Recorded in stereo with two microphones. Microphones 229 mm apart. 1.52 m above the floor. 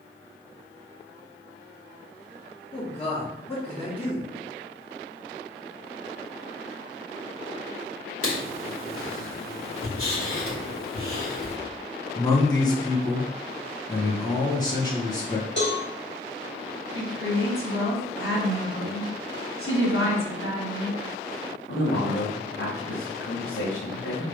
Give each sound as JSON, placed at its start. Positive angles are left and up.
{"t": 2.7, "sound": "a man speaking", "side_deg": 25, "distance_m": 2.5}
{"t": 8.2, "sound": "writing", "side_deg": 80, "distance_m": 3.0}
{"t": 12.2, "sound": "a man speaking", "side_deg": 20, "distance_m": 2.0}
{"t": 15.6, "sound": "a cowbell", "side_deg": 55, "distance_m": 2.5}
{"t": 16.9, "sound": "a woman speaking", "side_deg": 80, "distance_m": 3.5}
{"t": 21.7, "sound": "a man speaking", "side_deg": 85, "distance_m": 3.0}